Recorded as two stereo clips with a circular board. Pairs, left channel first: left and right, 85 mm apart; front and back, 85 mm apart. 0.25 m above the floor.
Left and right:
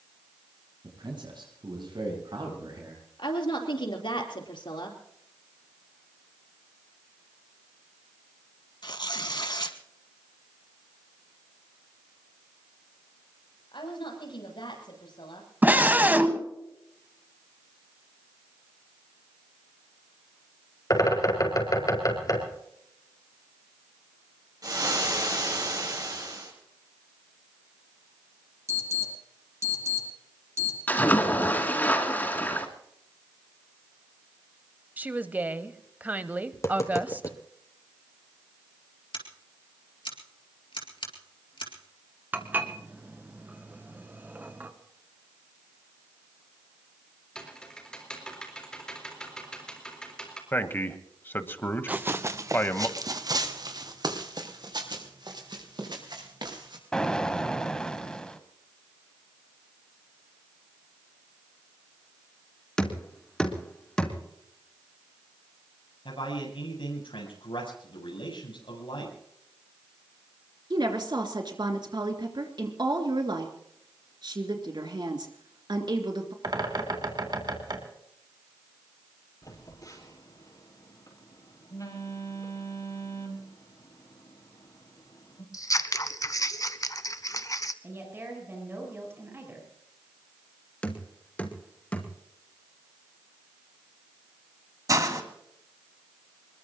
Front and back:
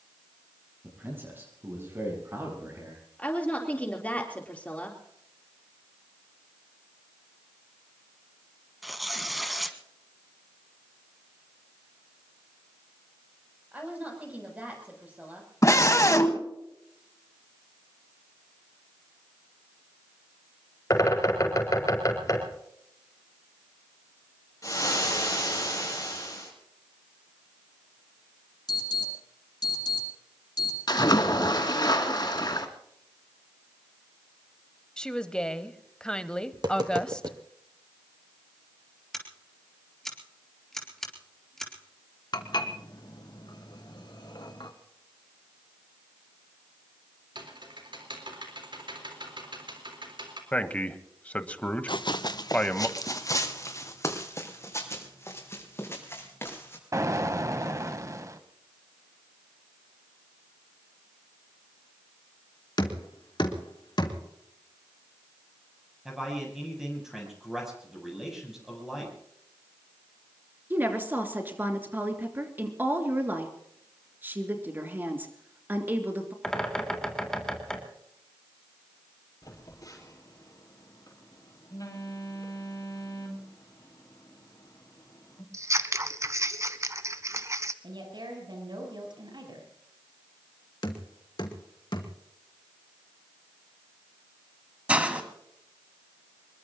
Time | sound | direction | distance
0.8 | a man speaking | 115° right | 8 m
3.2 | a woman speaking | 75° left | 4.5 m
8.8 | tearing paper | 90° left | 1.6 m
13.7 | a woman speaking | 110° left | 8 m
15.6 | a scream | 30° right | 1.5 m
20.9 | a bird | 45° left | 4.5 m
24.6 | frying | 50° right | 7 m
28.7 | an alarm | 35° right | 8 m
30.9 | a splash | 25° left | 2.5 m
35.0 | a woman speaking | 65° right | 0.9 m
36.5 | tapping | 145° left | 1.8 m
39.1 | scissors | 85° left | 3.5 m
42.3 | dishes clattering | 25° right | 1.8 m
47.4 | typing on a keyboard | 170° left | 4 m
50.5 | a man speaking | 55° left | 1.2 m
51.9 | running footsteps | 20° right | 0.9 m
56.9 | an explosion | 165° left | 1.2 m
62.8 | knocking | 10° left | 2.5 m
66.0 | a man speaking | 95° left | 7 m
70.7 | a woman speaking | 115° right | 3 m
76.4 | a bird | 80° right | 2.5 m
79.4 | a phone buzzing | 45° left | 5 m
85.5 | scissors | 130° left | 0.9 m
87.8 | a woman speaking | 155° right | 7 m
90.8 | knocking | 15° left | 2.5 m
94.9 | a hiss | 115° right | 1.8 m